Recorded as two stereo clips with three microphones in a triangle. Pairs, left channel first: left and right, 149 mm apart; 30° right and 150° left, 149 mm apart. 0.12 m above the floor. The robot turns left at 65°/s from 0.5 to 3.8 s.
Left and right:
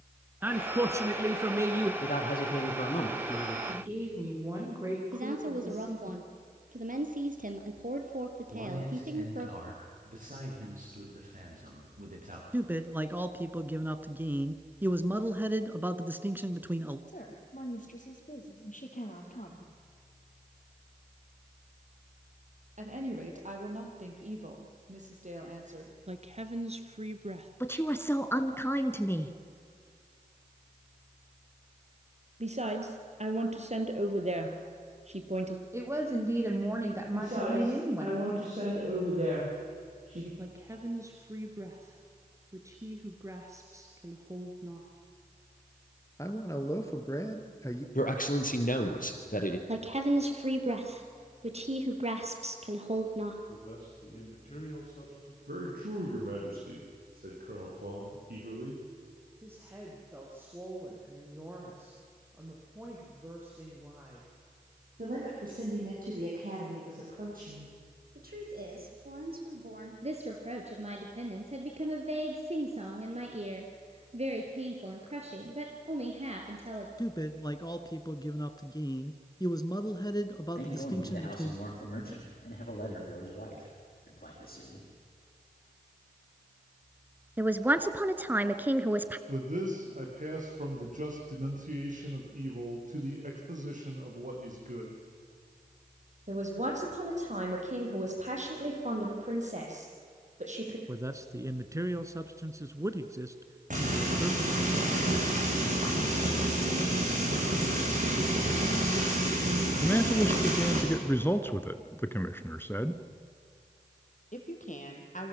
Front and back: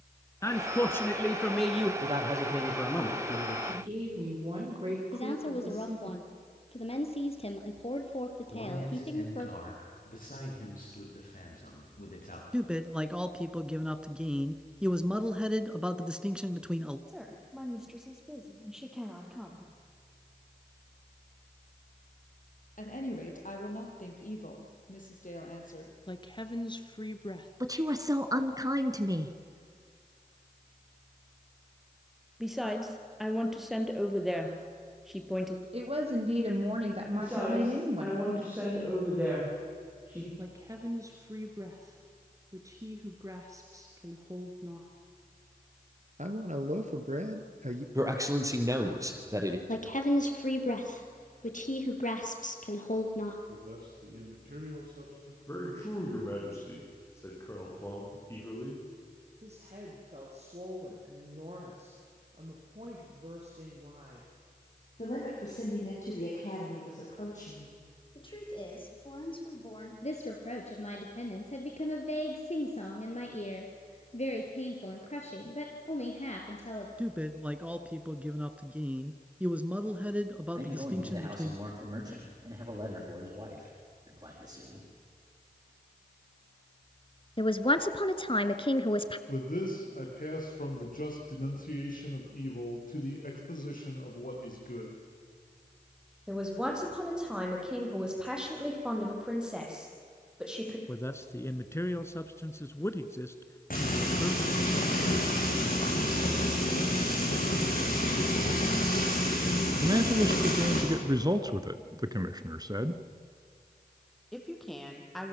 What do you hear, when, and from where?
0.4 s a man speaking: 40° right, 1.1 m; by 1.9 s 135° right, 1.1 m
2.0 s a man speaking: 105° left, 3.5 m; by 3.6 s straight ahead, 3.5 m
3.7 s a woman speaking: 150° right, 8 m; by 6.1 s 160° right, 8 m
5.1 s a woman speaking: 75° right, 2.5 m
8.5 s a man speaking: 60° right, 9.5 m
12.5 s a man speaking: 140° right, 1.1 m
17.1 s a woman speaking: 65° left, 4 m
22.8 s a woman speaking: 55° right, 4.5 m
26.1 s a woman speaking: 75° right, 1.7 m
27.6 s a woman speaking: 140° left, 1.3 m
32.4 s a woman speaking: 120° right, 3 m
35.7 s a woman speaking: 160° right, 4.5 m
37.1 s a woman speaking: 135° right, 9.5 m
40.4 s a woman speaking: 150° right, 2 m
46.2 s a man speaking: 155° left, 2 m
48.0 s a man speaking: 85° left, 3 m
49.7 s a woman speaking: 50° right, 3 m
53.5 s a man speaking: 135° left, 8.5 m
55.5 s a man speaking: 100° right, 6 m
59.4 s a woman speaking: 165° right, 5 m
65.0 s a woman speaking: 70° right, 7 m
68.2 s a woman speaking: 85° right, 6.5 m
70.0 s a woman speaking: 60° right, 2.5 m
77.0 s a man speaking: 80° left, 1.1 m
80.5 s a man speaking: 95° left, 6.5 m
87.4 s a man speaking: 20° right, 1.4 m
89.3 s a man speaking: 55° right, 6 m
96.3 s a man speaking: 125° right, 5.5 m
100.9 s a man speaking: 70° right, 1.4 m
103.7 s frying: 55° right, 6.5 m
109.8 s a man speaking: 145° left, 1.2 m
114.3 s a woman speaking: 60° left, 4 m